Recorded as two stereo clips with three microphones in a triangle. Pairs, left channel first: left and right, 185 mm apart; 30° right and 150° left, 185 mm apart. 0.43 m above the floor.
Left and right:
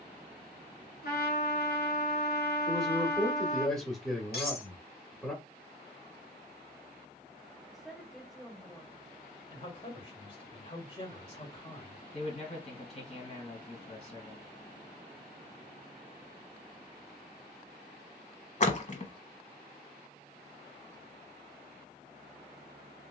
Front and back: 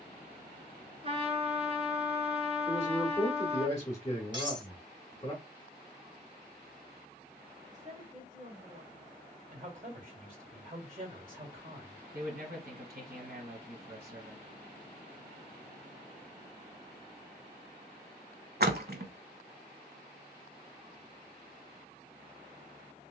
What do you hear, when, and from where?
1.0 s a trumpet: 100° left, 0.8 m
2.7 s a man speaking: 5° left, 1.3 m
4.3 s cutlery clinking: 90° left, 1.2 m
7.7 s a woman speaking: straight behind, 1.5 m
9.5 s a man speaking: 140° left, 2 m
12.1 s a man speaking: 140° left, 2 m
18.6 s a splash: 135° left, 0.7 m